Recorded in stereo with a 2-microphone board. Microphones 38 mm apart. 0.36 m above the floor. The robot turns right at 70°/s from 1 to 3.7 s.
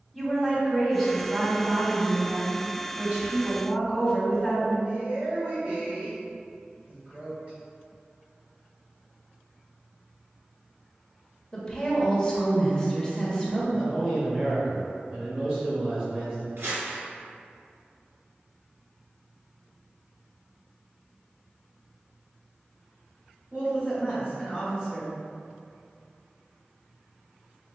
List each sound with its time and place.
0.1 s a woman speaking: straight behind, 1.8 m; by 4.7 s 10° left, 1.8 m
4.8 s a woman speaking: 40° right (ahead or behind), 1.8 m
11.5 s a woman speaking: 20° left (ahead or behind), 1.3 m
13.7 s a man speaking: 30° right (ahead or behind), 1.8 m
16.6 s crumpling: 75° right (ahead or behind), 1.9 m
23.5 s a woman speaking: 20° right (ahead or behind), 1.5 m